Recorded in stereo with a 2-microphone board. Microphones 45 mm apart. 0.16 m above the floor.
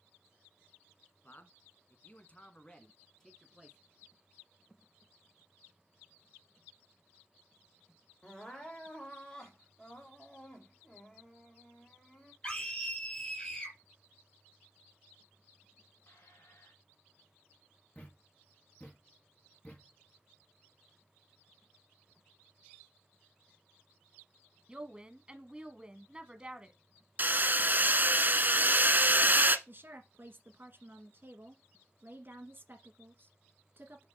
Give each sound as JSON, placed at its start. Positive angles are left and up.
{"t": 1.2, "sound": "a man speaking", "side_deg": 45, "distance_m": 1.7}
{"t": 8.2, "sound": "crying", "side_deg": 15, "distance_m": 3.5}
{"t": 12.4, "sound": "a scream", "side_deg": 20, "distance_m": 5.5}
{"t": 16.1, "sound": "a squeak", "side_deg": 70, "distance_m": 3.5}
{"t": 17.9, "sound": "a thud", "side_deg": 30, "distance_m": 4.0}
{"t": 24.7, "sound": "a woman speaking", "side_deg": -20, "distance_m": 1.1}
{"t": 27.2, "sound": "hammering", "side_deg": -45, "distance_m": 0.9}
{"t": 29.7, "sound": "a woman speaking", "side_deg": -45, "distance_m": 1.8}